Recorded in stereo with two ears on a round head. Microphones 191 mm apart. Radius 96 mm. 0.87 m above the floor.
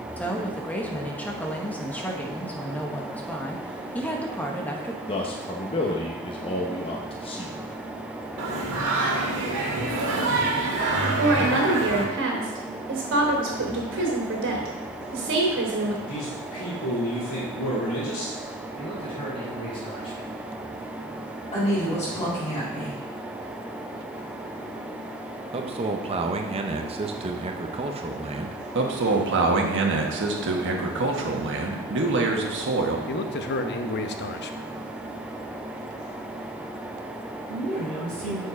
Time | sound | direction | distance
0.2 | a woman speaking | 5° left (ahead or behind) | 1.2 m
5.1 | a man speaking | 25° left (ahead or behind) | 0.9 m
8.4 | singing | 60° right (ahead or behind) | 1.9 m
11.1 | a woman speaking | 60° right (ahead or behind) | 3 m
16.0 | a man speaking | 70° left (ahead or behind) | 3 m
18.8 | a man speaking | 25° left (ahead or behind) | 5 m
21.5 | a woman speaking | 25° left (ahead or behind) | 5 m
25.5 | a man speaking | 30° right (ahead or behind) | 0.8 m
28.8 | a man speaking | 60° right (ahead or behind) | 1.5 m
33.1 | a man speaking | 50° left (ahead or behind) | 0.8 m
37.5 | a woman speaking | 5° left (ahead or behind) | 5 m